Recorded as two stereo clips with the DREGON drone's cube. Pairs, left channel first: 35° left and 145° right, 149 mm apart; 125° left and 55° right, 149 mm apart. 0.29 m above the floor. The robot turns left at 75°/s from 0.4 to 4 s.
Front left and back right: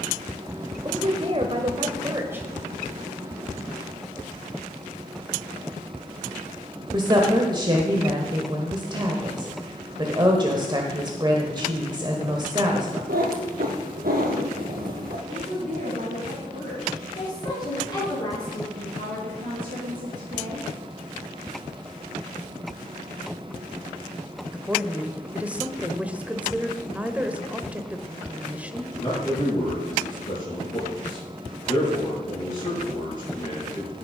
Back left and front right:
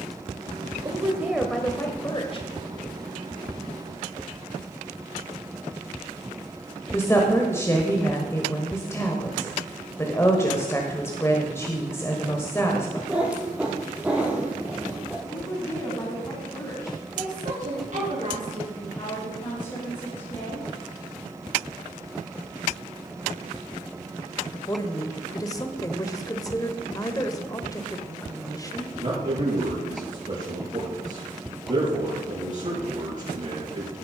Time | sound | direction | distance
0.8 | a woman speaking | 100° right | 1.2 m
6.9 | a woman speaking | straight behind | 1.3 m
13.1 | a cat meowing | 140° right | 2 m
15.3 | a woman speaking | 165° right | 2.5 m
17.1 | a woman speaking | 25° right | 5 m
18.8 | a woman speaking | straight behind | 5.5 m
24.5 | a woman speaking | 145° left | 0.9 m
29.0 | a man speaking | 25° right | 5.5 m